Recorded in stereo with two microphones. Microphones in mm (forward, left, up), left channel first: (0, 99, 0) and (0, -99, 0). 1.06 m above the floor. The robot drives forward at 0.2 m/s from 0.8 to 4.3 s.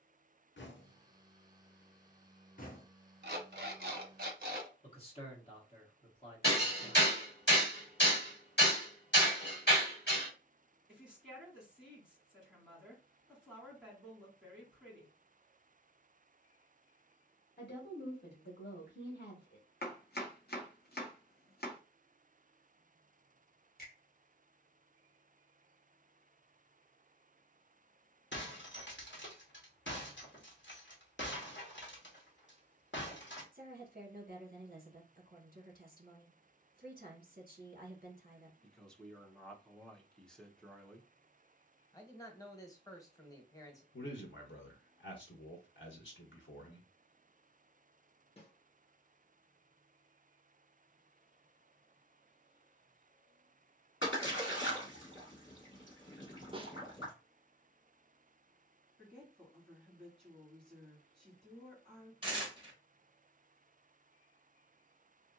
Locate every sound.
0.6 s knocking: 70° left (ahead or behind), 0.6 m; by 2.9 s 45° left (ahead or behind), 0.8 m
3.2 s an alarm clock: 55° right (ahead or behind), 0.8 m; by 4.7 s 50° right (ahead or behind), 0.9 m
4.8 s a man speaking: 30° left (ahead or behind), 1.6 m
6.4 s hammering: 60° left (ahead or behind), 1.9 m
10.9 s a woman speaking: 5° right (ahead or behind), 2.0 m
17.6 s a woman speaking: 55° left (ahead or behind), 1.0 m
19.8 s chopping: 55° left (ahead or behind), 0.7 m
23.8 s a finger snap: 50° left (ahead or behind), 1.3 m
28.3 s breaking glass: 70° left (ahead or behind), 1.1 m
33.5 s a woman speaking: 50° right (ahead or behind), 1.3 m
38.6 s a man speaking: 5° left (ahead or behind), 0.8 m
41.9 s a man speaking: 15° left (ahead or behind), 0.9 m
43.9 s a man speaking: 80° left, 0.8 m
48.4 s a snare drum: 30° left (ahead or behind), 1.2 m
54.0 s a splash: 75° left (ahead or behind), 1.6 m
56.5 s a snare drum: 25° right (ahead or behind), 0.5 m
59.0 s a woman speaking: 5° left (ahead or behind), 2 m
62.2 s tearing paper: 25° right (ahead or behind), 1.1 m